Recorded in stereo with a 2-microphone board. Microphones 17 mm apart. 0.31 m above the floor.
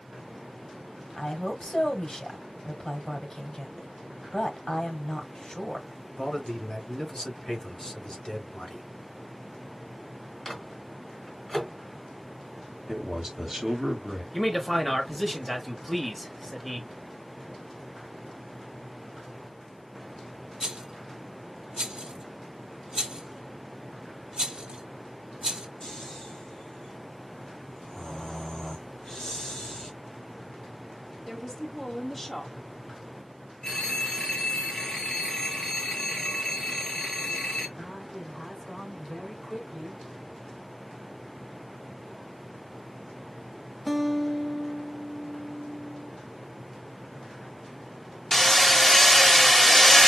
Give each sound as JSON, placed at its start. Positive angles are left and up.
{"t": 1.2, "sound": "a woman speaking", "side_deg": 40, "distance_m": 1.5}
{"t": 6.2, "sound": "a man speaking", "side_deg": 40, "distance_m": 3.0}
{"t": 10.4, "sound": "a microwave", "side_deg": 35, "distance_m": 2.5}
{"t": 12.9, "sound": "a man speaking", "side_deg": -30, "distance_m": 1.6}
{"t": 14.3, "sound": "a man speaking", "side_deg": 5, "distance_m": 0.9}
{"t": 20.6, "sound": "a rattle", "side_deg": -50, "distance_m": 1.4}
{"t": 25.8, "sound": "snoring", "side_deg": 35, "distance_m": 3.0}
{"t": 31.3, "sound": "a woman speaking", "side_deg": 25, "distance_m": 1.6}
{"t": 33.6, "sound": "a phone ringing", "side_deg": 45, "distance_m": 1.8}
{"t": 37.8, "sound": "a man speaking", "side_deg": 40, "distance_m": 2.5}
{"t": 43.9, "sound": "a guitar", "side_deg": -20, "distance_m": 0.8}
{"t": 48.3, "sound": "hammering", "side_deg": 30, "distance_m": 0.5}